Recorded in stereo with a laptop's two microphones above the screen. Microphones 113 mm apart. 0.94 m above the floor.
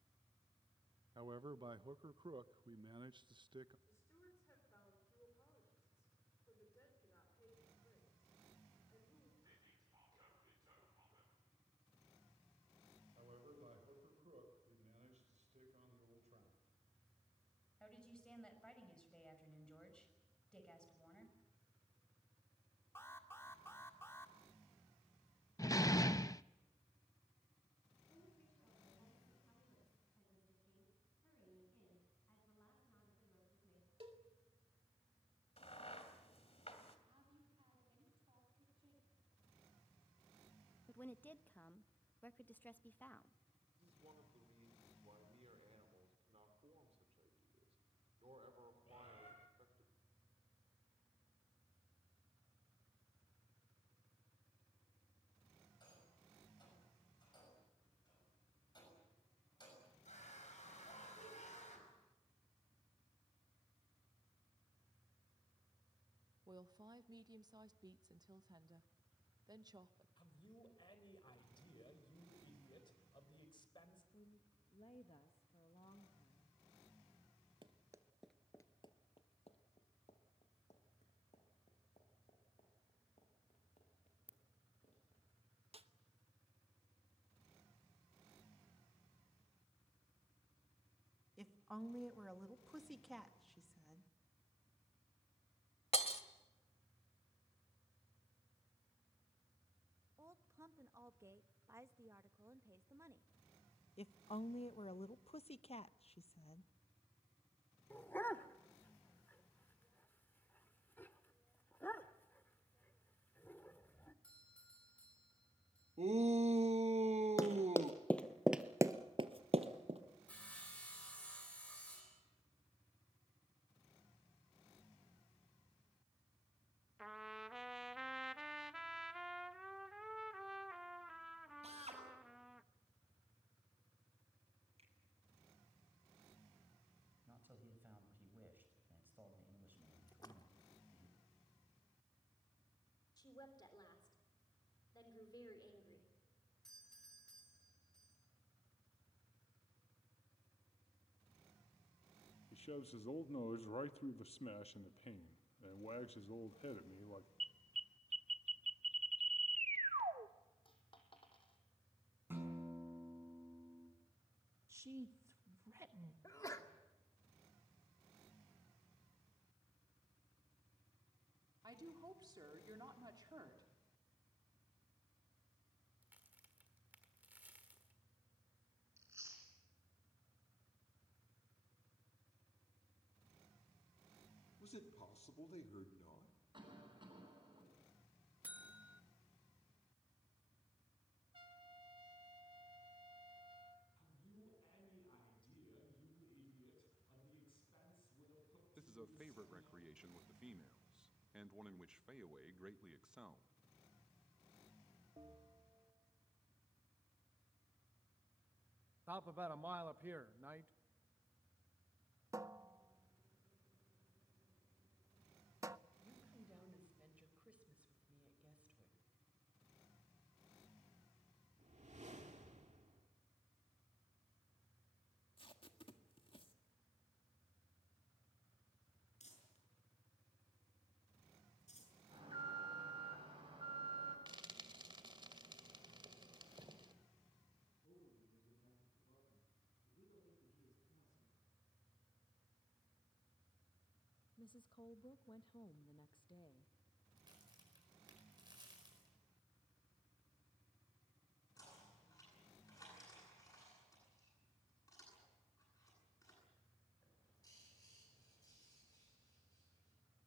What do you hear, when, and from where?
1.1 s a man speaking: 40° right (ahead or behind), 0.6 m
3.9 s a woman speaking: 20° left (ahead or behind), 3.5 m
9.4 s whispering: 35° right (ahead or behind), 2.5 m
13.2 s a man speaking: 75° right (ahead or behind), 5 m
17.8 s a woman speaking: 10° left (ahead or behind), 6 m
22.9 s an alarm: 20° left (ahead or behind), 2 m
25.6 s a door slam: 30° left (ahead or behind), 0.5 m
28.1 s a woman speaking: 20° left (ahead or behind), 8 m
34.0 s a cowbell: 50° right (ahead or behind), 1.9 m
35.6 s a crack: 60° left (ahead or behind), 2.5 m
37.1 s a woman speaking: 50° right (ahead or behind), 8 m
40.9 s a woman speaking: 15° left (ahead or behind), 0.5 m
43.8 s a man speaking: 60° right (ahead or behind), 3 m
48.9 s a bird: 55° left (ahead or behind), 9.5 m
55.8 s a rattle: 40° left (ahead or behind), 6.5 m
60.0 s a scream: 75° left (ahead or behind), 5.5 m
66.5 s a woman speaking: 35° right (ahead or behind), 0.9 m
70.2 s a man speaking: 40° left (ahead or behind), 3.5 m
74.1 s a woman speaking: 55° left (ahead or behind), 1.2 m
77.6 s running footsteps: 45° right (ahead or behind), 1.2 m; by 85.2 s 70° left (ahead or behind), 9.5 m
84.3 s a ringtone: 15° right (ahead or behind), 0.7 m
85.7 s a snare drum: 55° right (ahead or behind), 0.8 m
91.4 s a woman speaking: centre (ahead or behind), 1.6 m
95.9 s breaking glass: 60° left (ahead or behind), 1.6 m
100.2 s a woman speaking: 25° right (ahead or behind), 1.0 m
104.0 s a woman speaking: 55° left (ahead or behind), 0.6 m
107.9 s a dog barking: 15° left (ahead or behind), 1.1 m
114.2 s a doorbell: 10° left (ahead or behind), 8 m
116.0 s a shout: 65° right (ahead or behind), 0.8 m
117.4 s running footsteps: 25° left (ahead or behind), 2.5 m; by 120.0 s 60° right (ahead or behind), 2 m
120.3 s sawing: 10° left (ahead or behind), 4.5 m
127.0 s a trumpet: 5° right (ahead or behind), 0.7 m
131.6 s a drill: 60° right (ahead or behind), 7 m
134.8 s a finger snap: 55° right (ahead or behind), 6.5 m
137.3 s a man speaking: 15° right (ahead or behind), 5.5 m
140.1 s a splash: 35° left (ahead or behind), 0.9 m
143.2 s a woman speaking: 35° left (ahead or behind), 3.5 m
146.6 s a doorbell: 5° left (ahead or behind), 6.5 m
152.5 s a man speaking: 60° left (ahead or behind), 1.0 m
157.4 s an alarm: 60° right (ahead or behind), 0.7 m
160.7 s a dropped coin: 45° left (ahead or behind), 2.5 m
162.3 s a guitar: 15° right (ahead or behind), 6.5 m
164.7 s a woman speaking: 25° right (ahead or behind), 1.0 m
166.2 s a sneeze: 30° left (ahead or behind), 2.5 m
171.6 s a woman speaking: 35° right (ahead or behind), 2.0 m
176.0 s a crack: 15° right (ahead or behind), 1.6 m
179.0 s chewing: 25° right (ahead or behind), 3.5 m
184.6 s a man speaking: 60° left (ahead or behind), 1.9 m
186.5 s a cough: 40° right (ahead or behind), 9 m
188.4 s a buzzer: 15° right (ahead or behind), 1.0 m
191.3 s a trumpet: 50° right (ahead or behind), 1.7 m
194.0 s a man speaking: 45° left (ahead or behind), 7.5 m
198.8 s a man speaking: 5° right (ahead or behind), 0.6 m
205.2 s a bell: 40° right (ahead or behind), 2 m
209.1 s a man speaking: 15° right (ahead or behind), 0.8 m
212.3 s a cupboard door: 25° right (ahead or behind), 0.5 m
216.0 s a woman speaking: 10° right (ahead or behind), 4 m
221.6 s a whoosh: 75° right (ahead or behind), 2 m
225.4 s tape being pulled: 45° left (ahead or behind), 1.7 m
229.2 s crumpling: 70° left (ahead or behind), 7 m
232.1 s an alarm: 45° right (ahead or behind), 6 m
234.3 s frying: 40° right (ahead or behind), 1.9 m
237.8 s a man speaking: 80° left, 9 m
244.4 s a woman speaking: 40° left (ahead or behind), 0.9 m
247.2 s a crack: 40° right (ahead or behind), 5 m
251.6 s knocking: 30° left (ahead or behind), 9 m
257.0 s a bird: 30° left (ahead or behind), 7 m